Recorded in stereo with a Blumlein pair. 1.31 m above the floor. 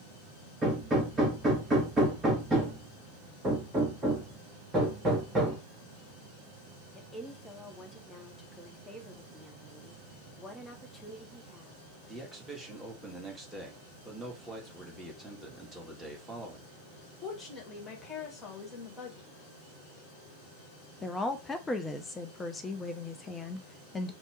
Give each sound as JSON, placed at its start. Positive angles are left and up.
{"t": 0.6, "sound": "hammering", "azimuth_deg": -20, "distance_m": 1.2}
{"t": 7.0, "sound": "a woman speaking", "azimuth_deg": 5, "distance_m": 0.9}
{"t": 12.1, "sound": "a man speaking", "azimuth_deg": -5, "distance_m": 1.3}
{"t": 17.2, "sound": "a woman speaking", "azimuth_deg": 10, "distance_m": 1.3}
{"t": 21.0, "sound": "a woman speaking", "azimuth_deg": 15, "distance_m": 0.6}